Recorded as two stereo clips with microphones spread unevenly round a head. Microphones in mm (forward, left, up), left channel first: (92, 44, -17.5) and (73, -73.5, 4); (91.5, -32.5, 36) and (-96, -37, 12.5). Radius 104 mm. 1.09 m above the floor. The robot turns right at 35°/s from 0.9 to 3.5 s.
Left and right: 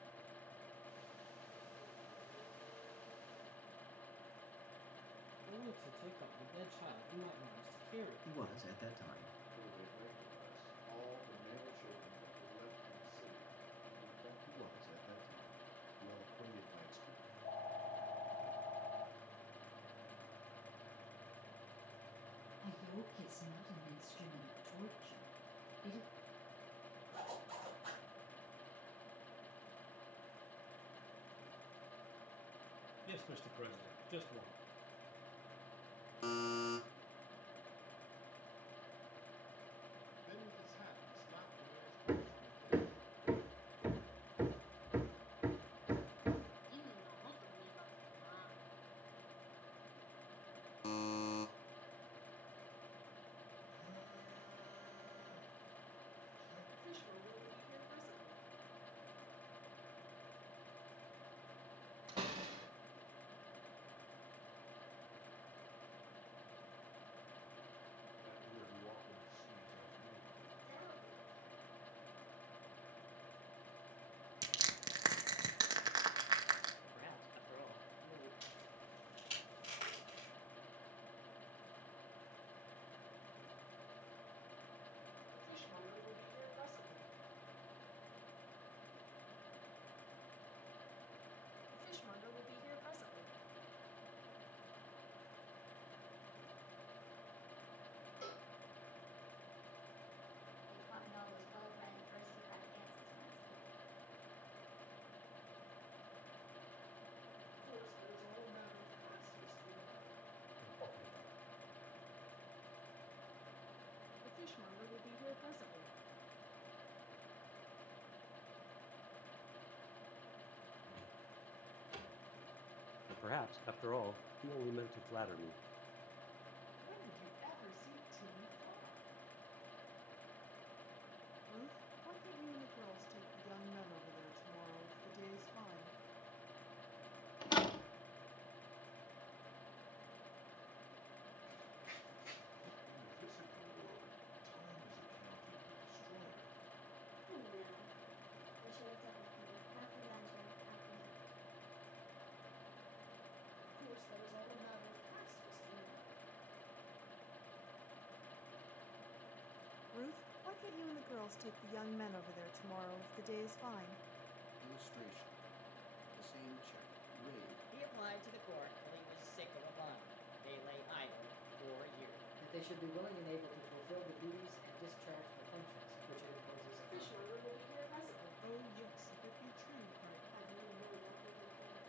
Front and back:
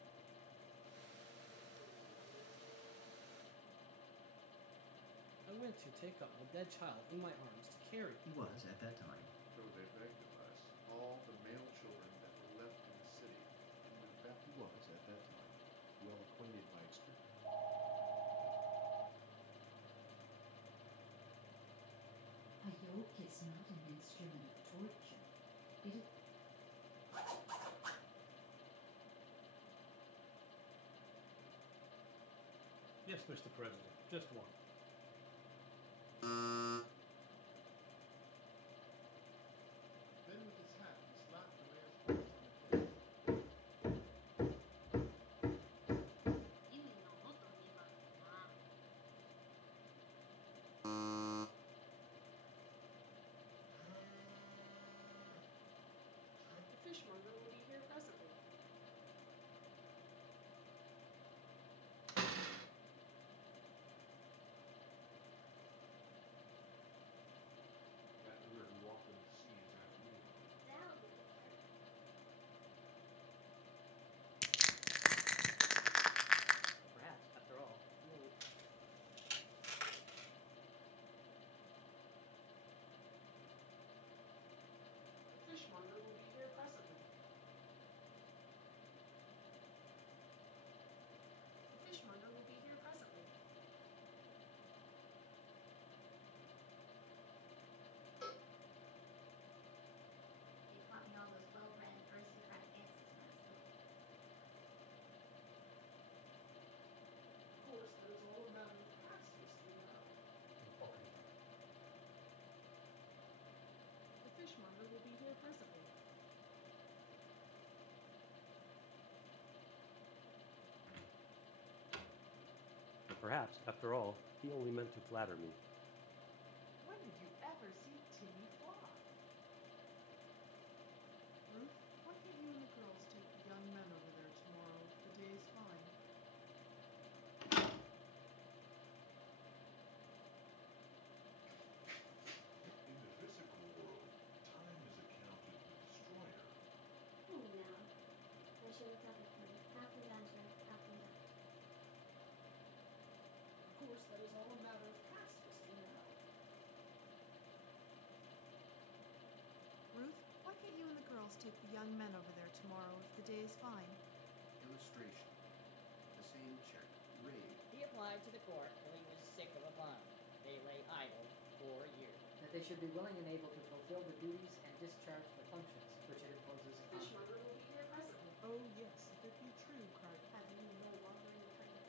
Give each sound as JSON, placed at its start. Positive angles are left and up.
{"t": 5.5, "sound": "a man speaking", "azimuth_deg": -160, "distance_m": 0.9}
{"t": 8.2, "sound": "a man speaking", "azimuth_deg": 20, "distance_m": 2.0}
{"t": 9.6, "sound": "a man speaking", "azimuth_deg": 155, "distance_m": 1.8}
{"t": 14.4, "sound": "a man speaking", "azimuth_deg": 115, "distance_m": 1.2}
{"t": 17.2, "sound": "a phone ringing", "azimuth_deg": 105, "distance_m": 4.0}
{"t": 22.6, "sound": "a woman speaking", "azimuth_deg": 65, "distance_m": 1.8}
{"t": 27.1, "sound": "a zipper", "azimuth_deg": 165, "distance_m": 2.5}
{"t": 33.1, "sound": "a man speaking", "azimuth_deg": 105, "distance_m": 1.4}
{"t": 36.2, "sound": "a buzzer", "azimuth_deg": 50, "distance_m": 2.0}
{"t": 40.2, "sound": "a man speaking", "azimuth_deg": 65, "distance_m": 1.8}
{"t": 42.1, "sound": "hammering", "azimuth_deg": -50, "distance_m": 0.9}
{"t": 46.7, "sound": "a woman speaking", "azimuth_deg": 25, "distance_m": 1.3}
{"t": 50.8, "sound": "a buzzer", "azimuth_deg": 105, "distance_m": 0.6}
{"t": 53.7, "sound": "a phone buzzing", "azimuth_deg": 160, "distance_m": 4.5}
{"t": 56.7, "sound": "a woman speaking", "azimuth_deg": -135, "distance_m": 2.0}
{"t": 62.1, "sound": "a door slam", "azimuth_deg": -170, "distance_m": 1.2}
{"t": 68.2, "sound": "a man speaking", "azimuth_deg": 85, "distance_m": 2.5}
{"t": 70.5, "sound": "a woman speaking", "azimuth_deg": 125, "distance_m": 5.0}
{"t": 74.4, "sound": "crushing", "azimuth_deg": -100, "distance_m": 0.7}
{"t": 76.8, "sound": "a man speaking", "azimuth_deg": 80, "distance_m": 1.2}
{"t": 78.4, "sound": "a crack", "azimuth_deg": 145, "distance_m": 5.0}
{"t": 85.3, "sound": "a woman speaking", "azimuth_deg": 115, "distance_m": 5.5}
{"t": 91.7, "sound": "a woman speaking", "azimuth_deg": 20, "distance_m": 1.8}
{"t": 98.2, "sound": "a cowbell", "azimuth_deg": 90, "distance_m": 2.5}
{"t": 100.7, "sound": "a woman speaking", "azimuth_deg": 35, "distance_m": 3.5}
{"t": 107.4, "sound": "a man speaking", "azimuth_deg": 115, "distance_m": 3.5}
{"t": 110.6, "sound": "a man speaking", "azimuth_deg": 50, "distance_m": 4.0}
{"t": 114.2, "sound": "a woman speaking", "azimuth_deg": 10, "distance_m": 0.8}
{"t": 120.9, "sound": "a cupboard door", "azimuth_deg": -165, "distance_m": 1.1}
{"t": 123.1, "sound": "a man speaking", "azimuth_deg": 80, "distance_m": 0.5}
{"t": 126.8, "sound": "a woman speaking", "azimuth_deg": 90, "distance_m": 1.2}
{"t": 131.5, "sound": "a woman speaking", "azimuth_deg": 25, "distance_m": 0.9}
{"t": 137.4, "sound": "a door slam", "azimuth_deg": 25, "distance_m": 1.1}
{"t": 141.5, "sound": "running footsteps", "azimuth_deg": 95, "distance_m": 4.5}
{"t": 142.9, "sound": "a man speaking", "azimuth_deg": 125, "distance_m": 3.5}
{"t": 147.3, "sound": "a woman speaking", "azimuth_deg": 115, "distance_m": 4.0}
{"t": 153.6, "sound": "a man speaking", "azimuth_deg": 115, "distance_m": 2.5}
{"t": 159.9, "sound": "a woman speaking", "azimuth_deg": 10, "distance_m": 0.7}
{"t": 164.6, "sound": "a man speaking", "azimuth_deg": 45, "distance_m": 1.4}
{"t": 167.7, "sound": "a man speaking", "azimuth_deg": 70, "distance_m": 1.1}
{"t": 172.4, "sound": "a man speaking", "azimuth_deg": 105, "distance_m": 2.0}
{"t": 176.8, "sound": "a woman speaking", "azimuth_deg": 40, "distance_m": 2.5}
{"t": 178.4, "sound": "a woman speaking", "azimuth_deg": 105, "distance_m": 0.7}
{"t": 180.3, "sound": "a woman speaking", "azimuth_deg": -150, "distance_m": 2.0}